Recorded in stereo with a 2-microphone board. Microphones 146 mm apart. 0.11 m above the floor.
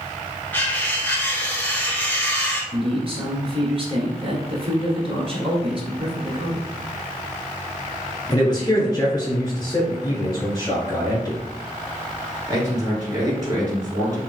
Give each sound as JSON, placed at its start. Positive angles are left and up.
{"t": 0.5, "sound": "cutlery clinking", "side_deg": 15, "distance_m": 0.9}
{"t": 2.7, "sound": "a man speaking", "side_deg": -40, "distance_m": 1.4}
{"t": 8.3, "sound": "a man speaking", "side_deg": 25, "distance_m": 1.2}
{"t": 12.5, "sound": "a man speaking", "side_deg": -25, "distance_m": 1.6}